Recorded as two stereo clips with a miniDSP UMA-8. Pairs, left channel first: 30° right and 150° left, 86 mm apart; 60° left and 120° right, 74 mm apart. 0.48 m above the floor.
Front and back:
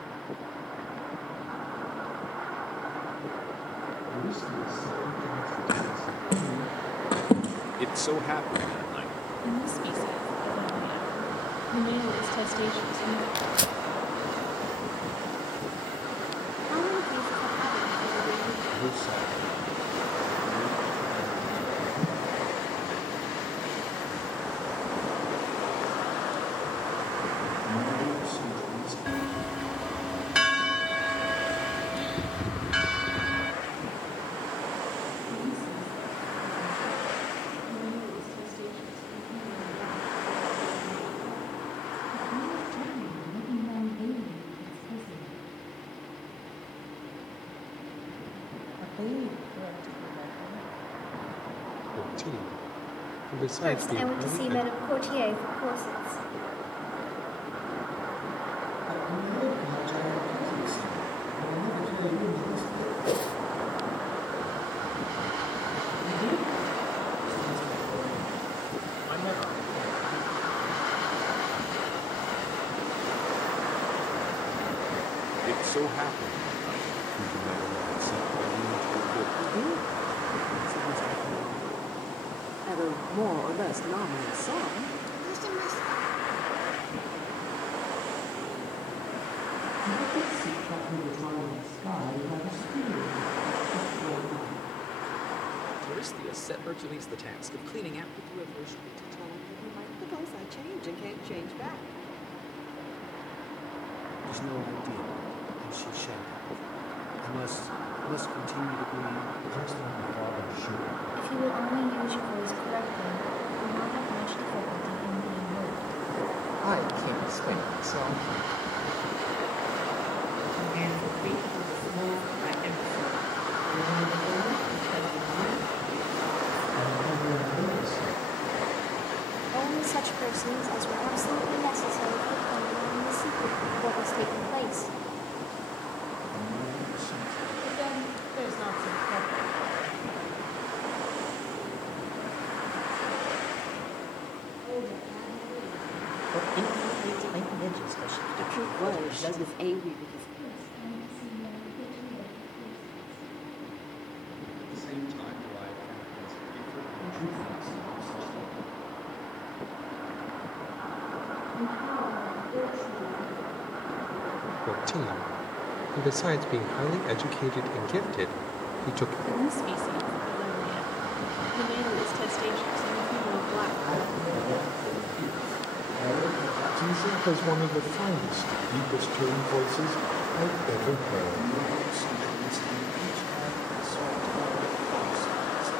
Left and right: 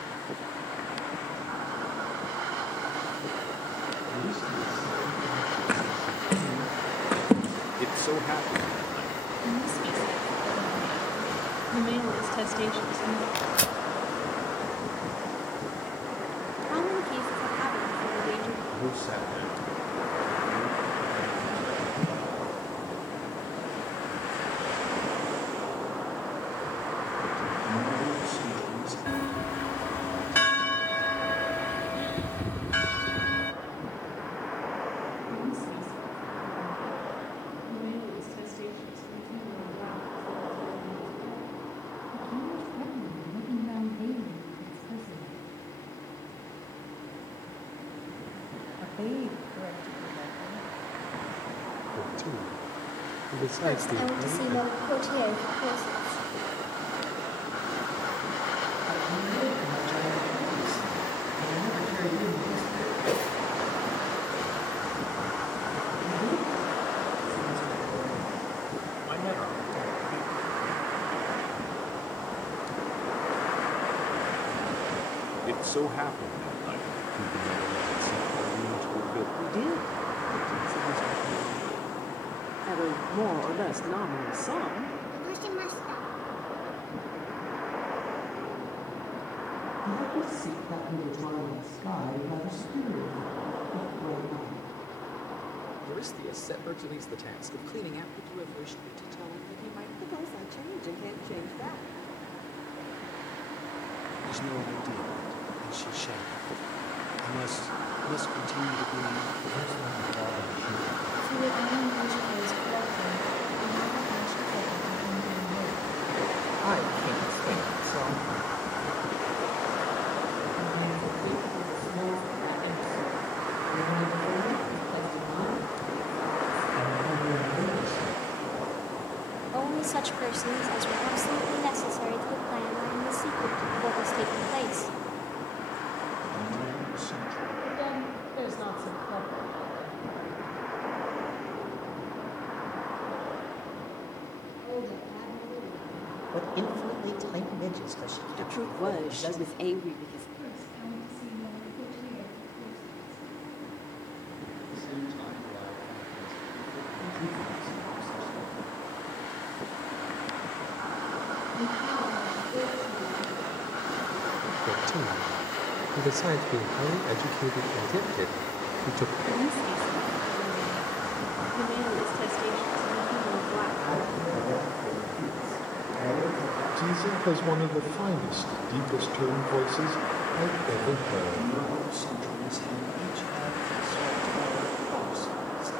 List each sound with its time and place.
4.1 s a man speaking: 40° right, 3 m; by 6.7 s 20° right, 4.5 m
5.7 s a thud: 40° right, 4.5 m
7.8 s a man speaking: 55° left, 0.7 m
9.4 s a woman speaking: 20° right, 1.8 m
13.3 s tearing paper: 130° left, 0.7 m
16.7 s a woman speaking: 155° left, 1.5 m
18.7 s a man speaking: 5° right, 6.5 m
22.0 s a thud: 165° left, 1.3 m
27.6 s a man speaking: 35° right, 5.5 m
29.1 s a bell: 80° left, 1.0 m
35.3 s a woman speaking: 115° left, 8 m
42.1 s a woman speaking: 10° right, 3 m
48.8 s a woman speaking: 175° left, 2 m
52.0 s a man speaking: 130° right, 1.1 m
53.6 s a woman speaking: 40° left, 2 m
58.9 s a man speaking: 155° left, 8 m
63.0 s a whoosh: 15° right, 0.6 m
66.0 s a woman speaking: 65° left, 9 m
69.1 s a man speaking: 5° left, 2.0 m
75.5 s a man speaking: 160° right, 0.8 m
79.4 s a woman speaking: 175° left, 0.9 m
85.1 s a woman speaking: straight behind, 1.4 m
89.8 s a woman speaking: 100° left, 4 m
95.8 s a man speaking: 55° left, 1.0 m
98.2 s a woman speaking: 145° left, 1.6 m
100.0 s a woman speaking: 60° left, 1.1 m
104.3 s a man speaking: 145° left, 0.8 m
109.5 s a man speaking: straight ahead, 3.5 m
111.2 s a woman speaking: 80° left, 1.8 m
116.6 s a man speaking: 175° right, 1.9 m
120.6 s a woman speaking: 80° left, 9.5 m
126.8 s a man speaking: 10° right, 9 m
129.5 s a woman speaking: 35° right, 1.4 m
136.3 s a man speaking: 160° left, 2.5 m
137.6 s a woman speaking: 65° left, 1.9 m
144.6 s a woman speaking: 95° left, 6 m
146.3 s a man speaking: 25° left, 2 m
148.4 s a woman speaking: 110° left, 0.7 m
150.4 s a woman speaking: 35° right, 5.5 m
154.6 s a man speaking: 60° left, 7 m
156.9 s a man speaking: 70° left, 10 m
161.6 s a woman speaking: 115° left, 6.5 m
164.7 s a man speaking: 115° right, 1.1 m
169.3 s a woman speaking: 60° left, 1.3 m
173.8 s a man speaking: 120° left, 8 m
176.8 s a man speaking: 65° right, 1.7 m
181.3 s a man speaking: 165° left, 3 m